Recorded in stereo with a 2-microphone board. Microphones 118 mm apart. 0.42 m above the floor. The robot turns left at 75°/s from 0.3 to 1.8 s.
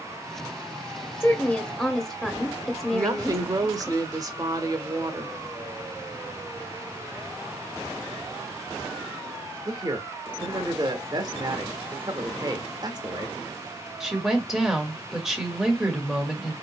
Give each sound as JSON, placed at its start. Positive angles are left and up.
{"t": 1.2, "sound": "a woman speaking", "side_deg": 20, "distance_m": 0.9}
{"t": 2.9, "sound": "a woman speaking", "side_deg": -35, "distance_m": 0.9}
{"t": 9.7, "sound": "a man speaking", "side_deg": -35, "distance_m": 1.0}
{"t": 14.0, "sound": "a woman speaking", "side_deg": -5, "distance_m": 1.7}